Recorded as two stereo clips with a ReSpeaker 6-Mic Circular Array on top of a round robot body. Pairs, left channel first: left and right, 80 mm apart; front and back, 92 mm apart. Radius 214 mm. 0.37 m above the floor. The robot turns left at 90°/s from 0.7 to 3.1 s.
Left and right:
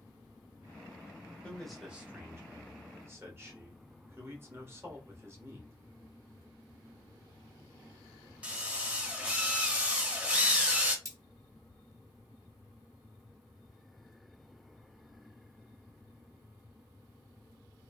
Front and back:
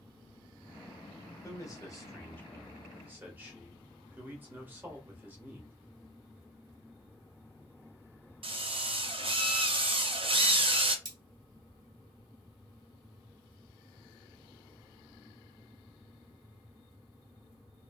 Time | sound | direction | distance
1.4 | a man speaking | 25° left | 1.5 m
8.4 | a drill | 165° right | 0.8 m
11.1 | cutlery clinking | 140° right | 1.1 m